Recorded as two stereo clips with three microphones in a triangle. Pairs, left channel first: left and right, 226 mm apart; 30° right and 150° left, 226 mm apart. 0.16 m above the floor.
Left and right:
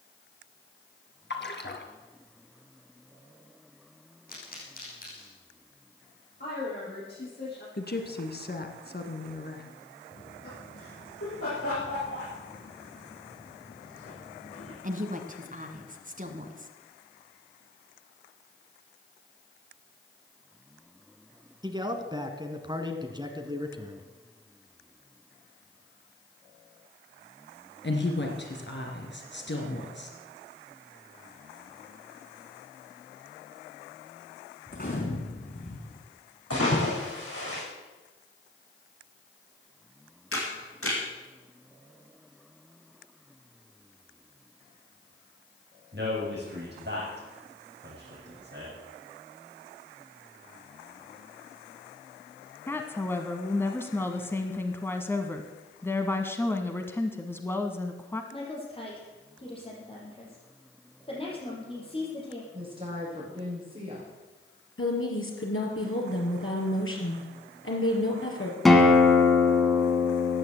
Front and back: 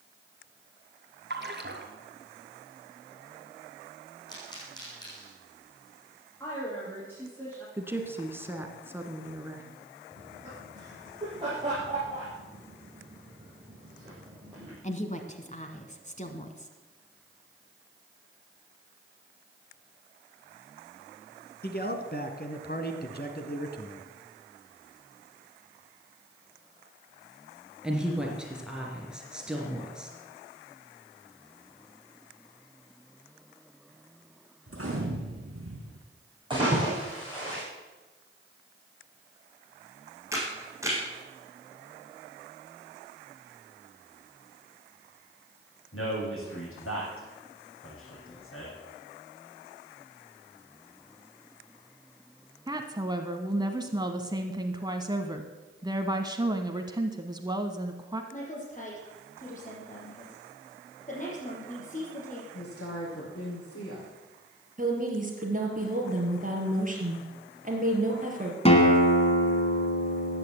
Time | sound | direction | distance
1.3 | a splash | 120° left | 1.6 m
4.3 | a pop | 40° left | 6.5 m
6.4 | a woman speaking | 50° left | 7.5 m
7.8 | a woman speaking | 75° left | 1.7 m
10.1 | laughter | 80° left | 7 m
14.8 | a woman speaking | 65° right | 1.5 m
21.6 | a man speaking | 25° right | 1.6 m
27.8 | a woman speaking | 65° left | 2.5 m
34.7 | a gunshot | 135° left | 4 m
36.5 | a splash | 80° left | 9 m
40.3 | a camera shutter | 75° left | 4 m
45.9 | a man speaking | 50° right | 7.5 m
52.7 | a woman speaking | 145° left | 1.0 m
58.3 | a woman speaking | 25° left | 6.5 m
62.5 | a woman speaking | 25° right | 8.5 m
64.8 | a woman speaking | 100° left | 4 m
68.7 | a guitar | straight ahead | 1.9 m